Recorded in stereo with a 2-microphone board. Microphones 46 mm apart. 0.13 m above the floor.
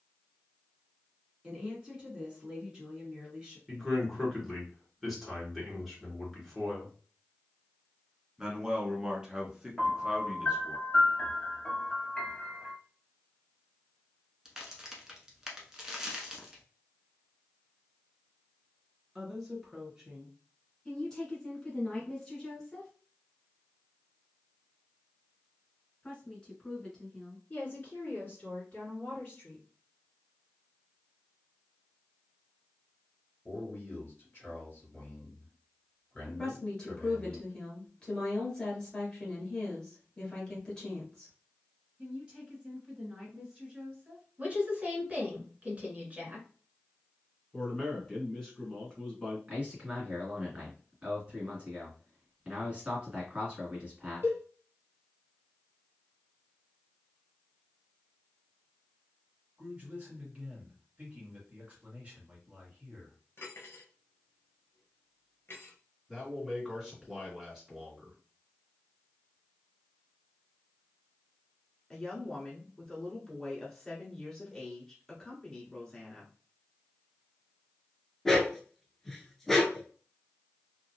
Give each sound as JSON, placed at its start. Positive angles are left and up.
{"t": 1.4, "sound": "a woman speaking", "side_deg": -20, "distance_m": 1.7}
{"t": 3.7, "sound": "a man speaking", "side_deg": 0, "distance_m": 1.8}
{"t": 8.4, "sound": "a man speaking", "side_deg": -15, "distance_m": 1.1}
{"t": 9.8, "sound": "a piano", "side_deg": 30, "distance_m": 1.2}
{"t": 14.4, "sound": "a crack", "side_deg": -10, "distance_m": 0.8}
{"t": 19.1, "sound": "a woman speaking", "side_deg": -5, "distance_m": 2.0}
{"t": 20.9, "sound": "a woman speaking", "side_deg": 10, "distance_m": 1.1}
{"t": 26.0, "sound": "a woman speaking", "side_deg": 15, "distance_m": 1.4}
{"t": 27.5, "sound": "a woman speaking", "side_deg": 30, "distance_m": 1.9}
{"t": 33.5, "sound": "a man speaking", "side_deg": 35, "distance_m": 2.0}
{"t": 36.4, "sound": "a woman speaking", "side_deg": 15, "distance_m": 1.8}
{"t": 42.0, "sound": "a woman speaking", "side_deg": -15, "distance_m": 1.6}
{"t": 44.4, "sound": "a woman speaking", "side_deg": -30, "distance_m": 1.7}
{"t": 47.5, "sound": "a man speaking", "side_deg": 15, "distance_m": 1.1}
{"t": 49.5, "sound": "a man speaking", "side_deg": -25, "distance_m": 2.0}
{"t": 54.2, "sound": "a cowbell", "side_deg": -60, "distance_m": 1.5}
{"t": 59.6, "sound": "a man speaking", "side_deg": -30, "distance_m": 1.9}
{"t": 63.4, "sound": "cutlery clinking", "side_deg": 55, "distance_m": 1.3}
{"t": 66.1, "sound": "a man speaking", "side_deg": -10, "distance_m": 1.9}
{"t": 71.9, "sound": "a woman speaking", "side_deg": 5, "distance_m": 1.3}
{"t": 78.2, "sound": "a dog barking", "side_deg": 5, "distance_m": 0.7}